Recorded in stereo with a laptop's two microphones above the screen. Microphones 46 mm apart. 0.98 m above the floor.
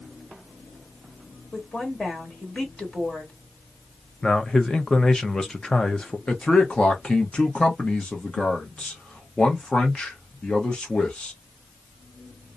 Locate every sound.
1.5 s a woman speaking: 25° left (ahead or behind), 1.3 m
4.2 s a man speaking: 15° left (ahead or behind), 0.6 m
6.3 s a man speaking: 20° left (ahead or behind), 0.6 m